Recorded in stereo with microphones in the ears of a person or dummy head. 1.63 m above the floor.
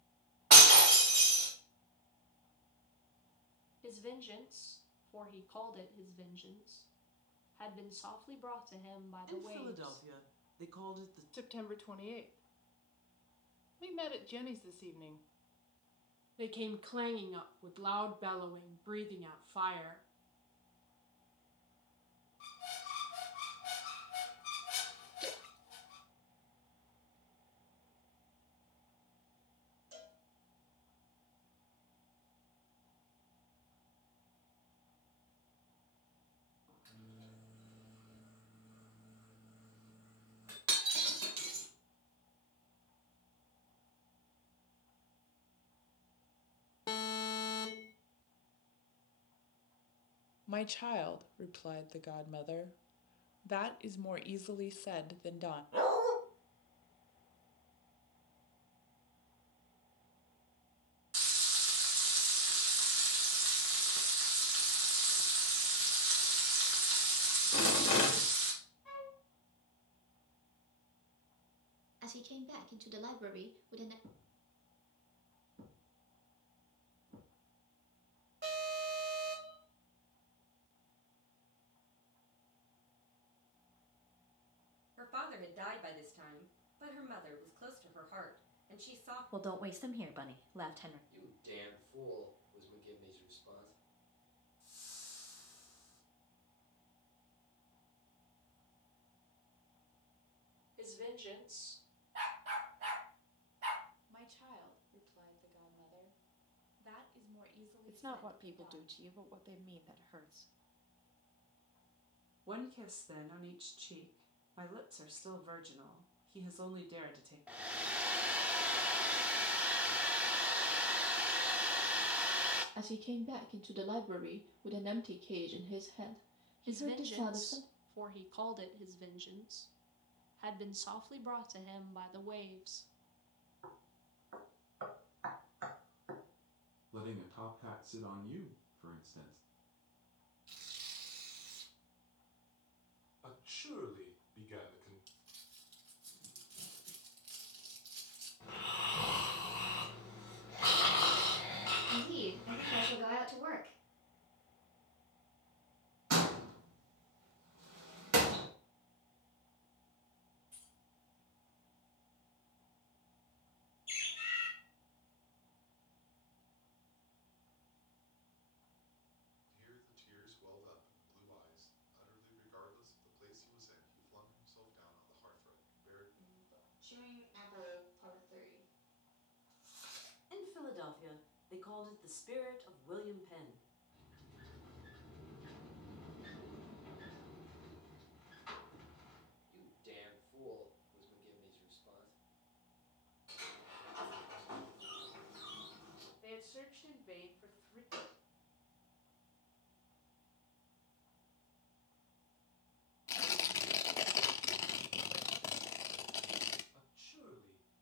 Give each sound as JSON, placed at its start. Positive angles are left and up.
{"t": 0.5, "sound": "breaking glass", "side_deg": -50, "distance_m": 2.0}
{"t": 3.8, "sound": "a woman speaking", "side_deg": 15, "distance_m": 1.4}
{"t": 9.3, "sound": "a woman speaking", "side_deg": -65, "distance_m": 1.1}
{"t": 11.3, "sound": "a woman speaking", "side_deg": 15, "distance_m": 1.0}
{"t": 16.4, "sound": "a woman speaking", "side_deg": -25, "distance_m": 1.0}
{"t": 22.4, "sound": "a squeak", "side_deg": 50, "distance_m": 0.8}
{"t": 25.2, "sound": "a splash", "side_deg": 0, "distance_m": 0.5}
{"t": 29.9, "sound": "a cowbell", "side_deg": -55, "distance_m": 4.5}
{"t": 36.7, "sound": "a microwave", "side_deg": -15, "distance_m": 2.5}
{"t": 40.7, "sound": "breaking glass", "side_deg": -70, "distance_m": 3.0}
{"t": 46.9, "sound": "an alarm", "side_deg": 25, "distance_m": 0.8}
{"t": 50.5, "sound": "a woman speaking", "side_deg": 55, "distance_m": 0.7}
{"t": 55.7, "sound": "a dog barking", "side_deg": -45, "distance_m": 4.0}
{"t": 61.1, "sound": "frying", "side_deg": -55, "distance_m": 1.8}
{"t": 67.5, "sound": "a rattle", "side_deg": 25, "distance_m": 1.6}
{"t": 68.8, "sound": "a flute", "side_deg": 0, "distance_m": 2.0}
{"t": 72.0, "sound": "a woman speaking", "side_deg": -65, "distance_m": 1.9}
{"t": 74.0, "sound": "a thud", "side_deg": -50, "distance_m": 2.5}
{"t": 78.4, "sound": "an alarm", "side_deg": -45, "distance_m": 2.5}
{"t": 85.0, "sound": "a woman speaking", "side_deg": -40, "distance_m": 3.0}
{"t": 89.3, "sound": "a woman speaking", "side_deg": -10, "distance_m": 1.0}
{"t": 91.1, "sound": "a man speaking", "side_deg": -70, "distance_m": 4.5}
{"t": 94.6, "sound": "a whoosh", "side_deg": 10, "distance_m": 1.9}
{"t": 100.8, "sound": "a woman speaking", "side_deg": -40, "distance_m": 5.5}
{"t": 102.2, "sound": "a dog barking", "side_deg": -50, "distance_m": 2.0}
{"t": 104.1, "sound": "a woman speaking", "side_deg": -80, "distance_m": 3.0}
{"t": 107.9, "sound": "a woman speaking", "side_deg": -20, "distance_m": 0.8}
{"t": 112.5, "sound": "a woman speaking", "side_deg": -20, "distance_m": 1.7}
{"t": 117.5, "sound": "a hair dryer", "side_deg": -5, "distance_m": 0.9}
{"t": 122.8, "sound": "a woman speaking", "side_deg": -35, "distance_m": 1.0}
{"t": 126.7, "sound": "a woman speaking", "side_deg": -65, "distance_m": 1.0}
{"t": 133.6, "sound": "knocking", "side_deg": -50, "distance_m": 1.8}
{"t": 136.9, "sound": "a man speaking", "side_deg": -85, "distance_m": 1.7}
{"t": 140.5, "sound": "tearing paper", "side_deg": -50, "distance_m": 1.6}
{"t": 143.2, "sound": "a man speaking", "side_deg": 10, "distance_m": 4.0}
{"t": 145.1, "sound": "crumpling", "side_deg": -60, "distance_m": 3.0}
{"t": 148.4, "sound": "snoring", "side_deg": 10, "distance_m": 4.0}
{"t": 151.9, "sound": "a woman speaking", "side_deg": -40, "distance_m": 3.0}
{"t": 156.1, "sound": "a door slam", "side_deg": -65, "distance_m": 2.0}
{"t": 160.5, "sound": "keys jangling", "side_deg": -40, "distance_m": 5.5}
{"t": 163.9, "sound": "a bird", "side_deg": 30, "distance_m": 3.0}
{"t": 169.5, "sound": "a man speaking", "side_deg": -85, "distance_m": 5.0}
{"t": 176.2, "sound": "chewing", "side_deg": -55, "distance_m": 1.6}
{"t": 180.3, "sound": "a woman speaking", "side_deg": 5, "distance_m": 2.5}
{"t": 183.9, "sound": "a sliding door", "side_deg": 0, "distance_m": 4.5}
{"t": 189.5, "sound": "a man speaking", "side_deg": -40, "distance_m": 4.0}
{"t": 193.3, "sound": "a sliding door", "side_deg": -20, "distance_m": 5.0}
{"t": 196.2, "sound": "a woman speaking", "side_deg": -5, "distance_m": 3.5}
{"t": 197.9, "sound": "a gunshot", "side_deg": -55, "distance_m": 2.5}
{"t": 203.1, "sound": "tearing paper", "side_deg": 25, "distance_m": 0.5}
{"t": 206.7, "sound": "a man speaking", "side_deg": -15, "distance_m": 5.0}